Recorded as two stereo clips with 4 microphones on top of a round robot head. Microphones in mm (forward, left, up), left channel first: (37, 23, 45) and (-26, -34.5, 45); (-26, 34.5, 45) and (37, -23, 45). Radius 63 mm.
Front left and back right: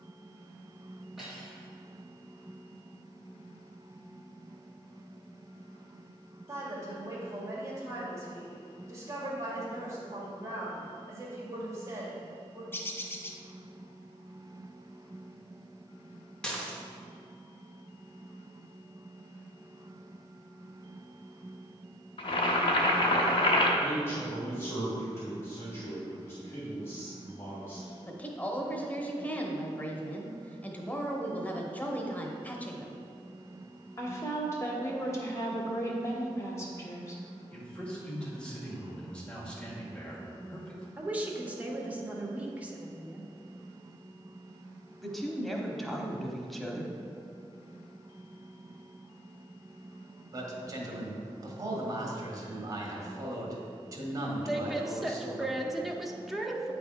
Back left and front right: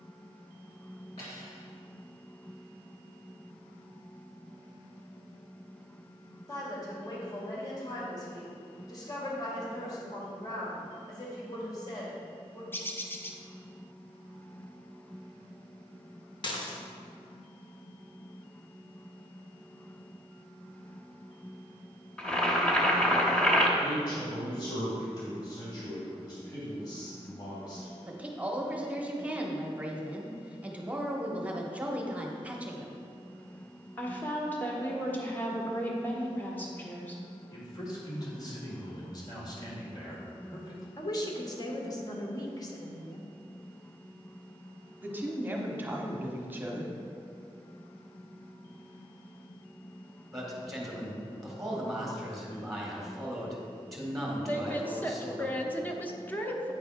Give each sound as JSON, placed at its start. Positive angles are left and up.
{"t": 1.2, "sound": "cutlery clinking", "azimuth_deg": 135, "distance_m": 2.5}
{"t": 6.5, "sound": "a woman speaking", "azimuth_deg": 175, "distance_m": 2.0}
{"t": 12.7, "sound": "a bird", "azimuth_deg": 90, "distance_m": 0.7}
{"t": 16.4, "sound": "dishes clattering", "azimuth_deg": 125, "distance_m": 1.1}
{"t": 22.2, "sound": "boiling", "azimuth_deg": 60, "distance_m": 1.0}
{"t": 23.8, "sound": "a man speaking", "azimuth_deg": 105, "distance_m": 2.5}
{"t": 28.1, "sound": "a woman speaking", "azimuth_deg": 5, "distance_m": 1.0}
{"t": 34.0, "sound": "a woman speaking", "azimuth_deg": 80, "distance_m": 1.5}
{"t": 37.5, "sound": "a man speaking", "azimuth_deg": 120, "distance_m": 2.0}
{"t": 41.0, "sound": "a woman speaking", "azimuth_deg": 160, "distance_m": 1.2}
{"t": 45.0, "sound": "a woman speaking", "azimuth_deg": -45, "distance_m": 1.1}
{"t": 50.3, "sound": "a man speaking", "azimuth_deg": -135, "distance_m": 1.7}
{"t": 54.5, "sound": "a woman speaking", "azimuth_deg": 140, "distance_m": 0.8}